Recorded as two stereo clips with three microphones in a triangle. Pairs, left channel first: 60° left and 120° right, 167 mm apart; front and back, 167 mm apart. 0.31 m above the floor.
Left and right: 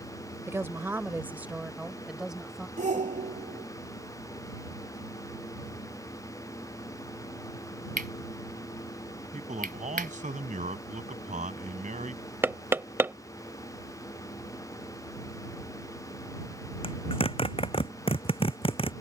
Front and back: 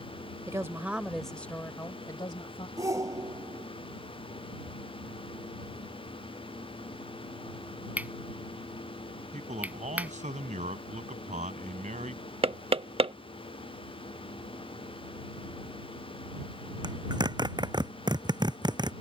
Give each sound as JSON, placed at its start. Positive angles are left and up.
{"t": 0.5, "sound": "a woman speaking", "azimuth_deg": -165}
{"t": 2.8, "sound": "a shout", "azimuth_deg": -120}
{"t": 8.0, "sound": "cutlery clinking", "azimuth_deg": -100}
{"t": 9.3, "sound": "a man speaking", "azimuth_deg": -150}
{"t": 12.4, "sound": "knocking", "azimuth_deg": 175}
{"t": 16.8, "sound": "a zipper", "azimuth_deg": 115}